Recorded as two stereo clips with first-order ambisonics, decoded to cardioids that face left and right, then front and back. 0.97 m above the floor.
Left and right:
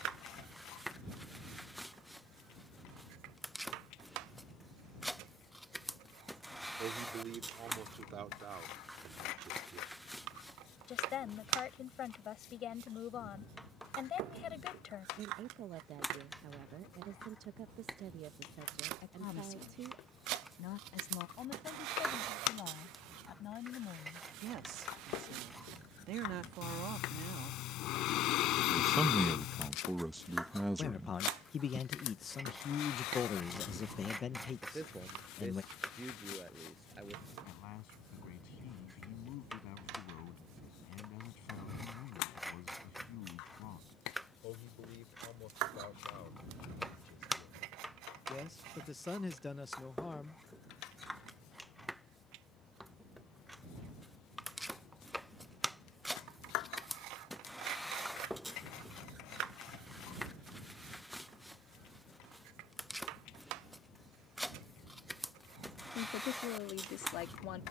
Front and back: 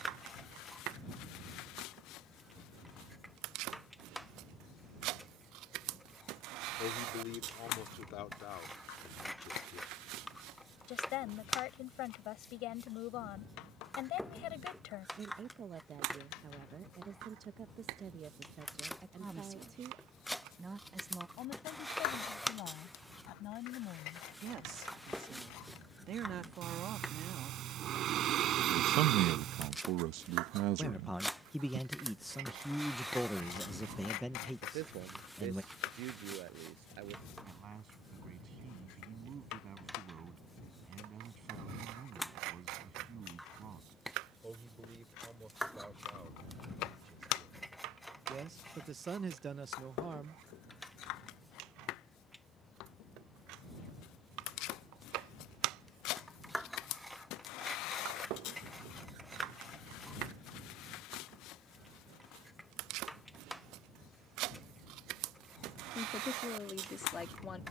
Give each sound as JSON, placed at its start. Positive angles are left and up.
{"t": 6.8, "sound": "a man speaking", "azimuth_deg": -35}
{"t": 10.9, "sound": "a woman speaking", "azimuth_deg": 35}
{"t": 15.2, "sound": "a woman speaking", "azimuth_deg": -125}
{"t": 19.0, "sound": "a woman speaking", "azimuth_deg": 105}
{"t": 21.4, "sound": "a woman speaking", "azimuth_deg": 40}
{"t": 24.4, "sound": "a woman speaking", "azimuth_deg": -130}
{"t": 26.6, "sound": "breathing", "azimuth_deg": 130}
{"t": 28.7, "sound": "a man speaking", "azimuth_deg": -175}
{"t": 30.8, "sound": "a man speaking", "azimuth_deg": 95}
{"t": 34.6, "sound": "a man speaking", "azimuth_deg": -175}
{"t": 37.4, "sound": "a man speaking", "azimuth_deg": 120}
{"t": 44.4, "sound": "a man speaking", "azimuth_deg": 100}
{"t": 48.3, "sound": "a man speaking", "azimuth_deg": 155}
{"t": 66.0, "sound": "a woman speaking", "azimuth_deg": 70}